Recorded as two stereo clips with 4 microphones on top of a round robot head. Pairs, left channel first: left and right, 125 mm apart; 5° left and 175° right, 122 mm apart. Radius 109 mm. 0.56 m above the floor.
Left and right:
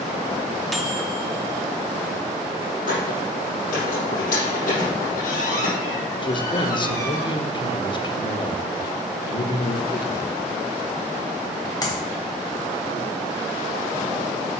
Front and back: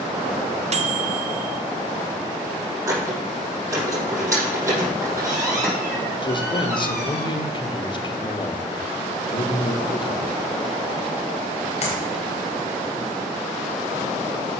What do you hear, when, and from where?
0.7 s a microwave: straight behind, 0.9 m
2.9 s a squeak: 115° left, 4.5 m
6.2 s a man speaking: 45° left, 1.1 m
11.8 s a clap: 30° left, 3 m